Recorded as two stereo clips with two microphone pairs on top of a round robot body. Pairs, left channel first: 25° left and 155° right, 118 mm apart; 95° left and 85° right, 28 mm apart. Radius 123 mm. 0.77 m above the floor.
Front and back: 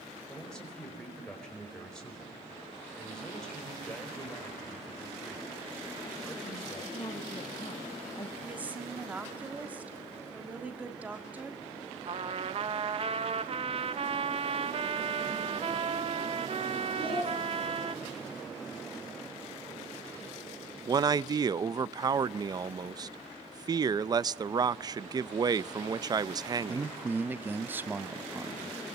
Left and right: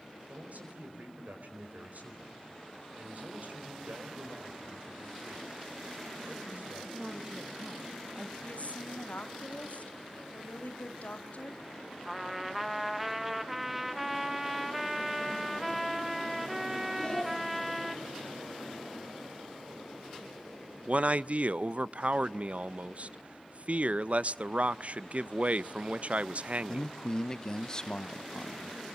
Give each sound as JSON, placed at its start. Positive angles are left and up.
{"t": 0.3, "sound": "a man speaking", "azimuth_deg": -55, "distance_m": 4.5}
{"t": 6.9, "sound": "a woman speaking", "azimuth_deg": -15, "distance_m": 1.5}
{"t": 8.4, "sound": "a woman speaking", "azimuth_deg": 125, "distance_m": 1.9}
{"t": 12.1, "sound": "a trumpet", "azimuth_deg": -165, "distance_m": 1.3}
{"t": 16.9, "sound": "a child speaking", "azimuth_deg": 160, "distance_m": 6.0}
{"t": 20.9, "sound": "a man speaking", "azimuth_deg": -95, "distance_m": 0.6}
{"t": 26.7, "sound": "a man speaking", "azimuth_deg": 125, "distance_m": 0.9}